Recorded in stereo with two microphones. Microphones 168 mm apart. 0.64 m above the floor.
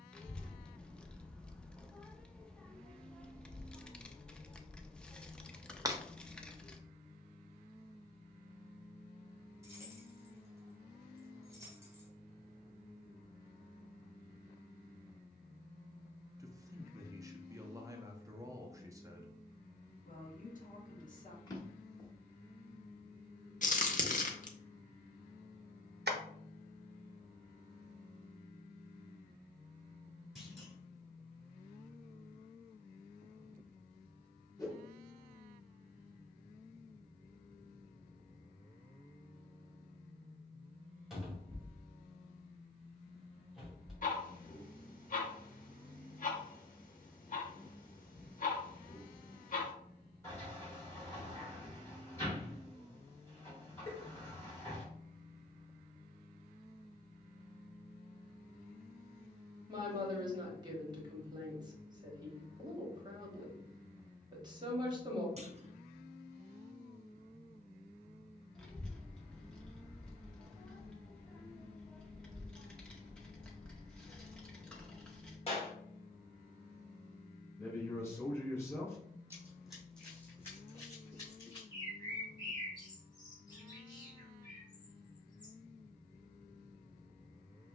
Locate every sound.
0.1 s a child speaking: 5° left (ahead or behind), 0.5 m
5.8 s breaking glass: 20° right (ahead or behind), 0.5 m
9.6 s keys jangling: 15° right (ahead or behind), 1.4 m
16.4 s a man speaking: 20° right (ahead or behind), 0.5 m
20.1 s a woman speaking: 50° left (ahead or behind), 1.4 m
21.5 s a drawer: 25° left (ahead or behind), 1.1 m
23.6 s a crack: 50° left (ahead or behind), 0.7 m
26.1 s tapping: 85° right, 0.6 m
30.4 s a clunk: centre (ahead or behind), 1.7 m
34.6 s a whoosh: 20° left (ahead or behind), 1.2 m
41.1 s a cupboard door: centre (ahead or behind), 1.8 m
44.0 s ticking: 55° left (ahead or behind), 1.0 m
50.2 s a sliding door: 15° left (ahead or behind), 2.5 m
53.9 s tapping: 35° left (ahead or behind), 1.6 m
59.7 s a woman speaking: 25° right (ahead or behind), 1.4 m
65.4 s a clunk: 40° right (ahead or behind), 0.5 m
68.5 s a child speaking: 5° left (ahead or behind), 0.7 m
75.5 s a clap: 40° left (ahead or behind), 1.2 m
77.6 s a man speaking: 15° left (ahead or behind), 2 m
79.3 s running footsteps: 15° right (ahead or behind), 1.5 m; by 81.6 s 25° left (ahead or behind), 3.5 m
81.7 s a bird: 25° left (ahead or behind), 2.0 m